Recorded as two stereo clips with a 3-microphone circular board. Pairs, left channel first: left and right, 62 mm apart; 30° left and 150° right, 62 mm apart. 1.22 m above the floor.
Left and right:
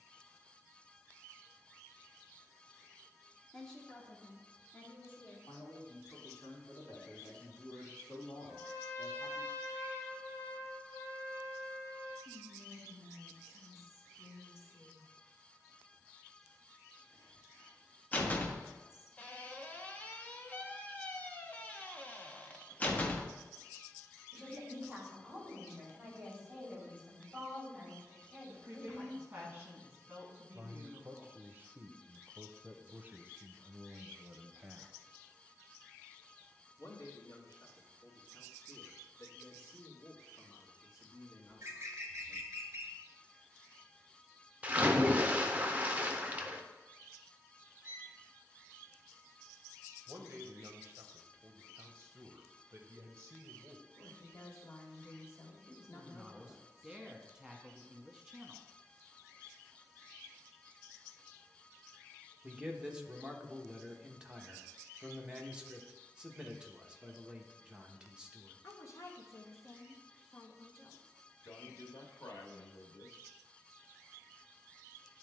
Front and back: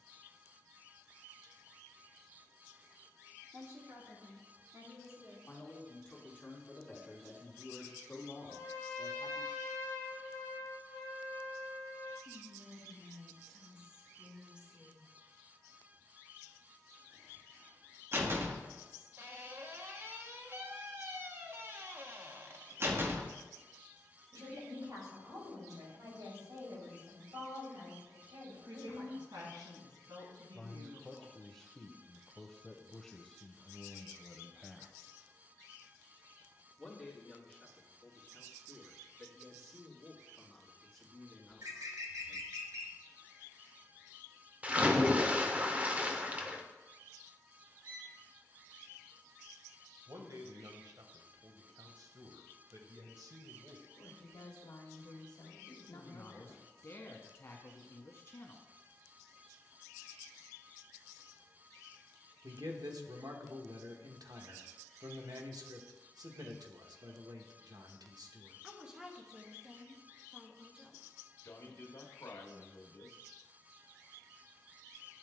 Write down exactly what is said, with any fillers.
Finally, he took a turn for the better that endured so long, that happy Creating passion is felt to be Climbing club beautiful. through his feet in the close-set bushes seemed unwilling to let him pass. One day the young shepherd told the Count steward that he had seen a wolf come out of the Sabine mountains, and One day the young shepherd told the Count's steward that he had seen a wolf. Well, if he does lie in doing so, he does not know better. Dare to tackle the English Channel. We give this remarkable letter entire from the manuscript submitted to us by the late John T. Stewart. I wish I could say the same, sighed Ojo. Johnny did not cry when he heard this.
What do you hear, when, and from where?
3.5 s a woman speaking: 175° left, 1.5 m; by 5.4 s 165° left, 2.5 m
5.5 s a man speaking: 90° left, 2.5 m
8.4 s a trumpet: 150° right, 3.5 m
12.2 s whispering: 135° left, 1.9 m
18.1 s a door slam: 160° left, 0.7 m
24.3 s a woman speaking: 170° right, 3.5 m
28.5 s a woman speaking: 150° right, 2 m
30.5 s a man speaking: 50° right, 0.7 m
36.8 s a man speaking: 105° left, 1.8 m
41.5 s a bird: 130° right, 0.8 m
44.6 s a splash: 120° right, 0.6 m
47.8 s a violin: 160° right, 2 m
50.1 s a man speaking: 140° right, 1.0 m
54.0 s a woman speaking: 45° left, 1.2 m
55.9 s a man speaking: 10° right, 1.0 m
62.4 s a man speaking: 165° right, 0.9 m
68.6 s a woman speaking: 130° left, 1.1 m
71.4 s a man speaking: 60° left, 1.3 m